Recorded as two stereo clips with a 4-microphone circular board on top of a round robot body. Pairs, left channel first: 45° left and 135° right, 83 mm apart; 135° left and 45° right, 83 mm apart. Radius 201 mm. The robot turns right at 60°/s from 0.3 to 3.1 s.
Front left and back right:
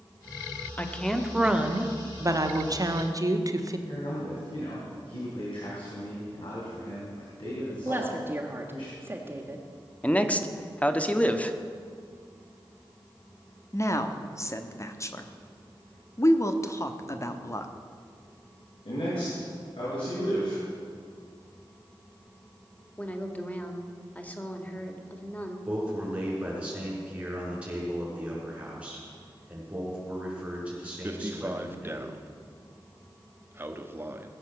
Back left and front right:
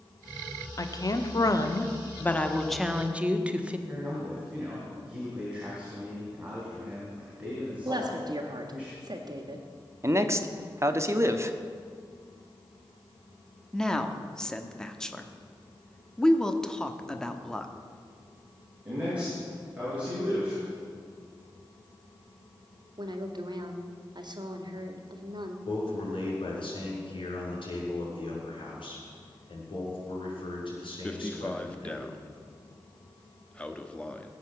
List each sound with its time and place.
0.8 s a woman speaking: 105° left, 1.6 m; by 3.8 s 115° right, 1.6 m
3.9 s a man speaking: 30° left, 4 m
7.8 s a woman speaking: 75° right, 1.6 m
10.0 s a man speaking: 20° right, 1.3 m
13.7 s a woman speaking: 55° left, 1.4 m
18.9 s a man speaking: 30° left, 8 m
23.0 s a woman speaking: 25° right, 2.0 m
25.6 s a man speaking: 150° left, 6 m
31.0 s a man speaking: 165° right, 1.3 m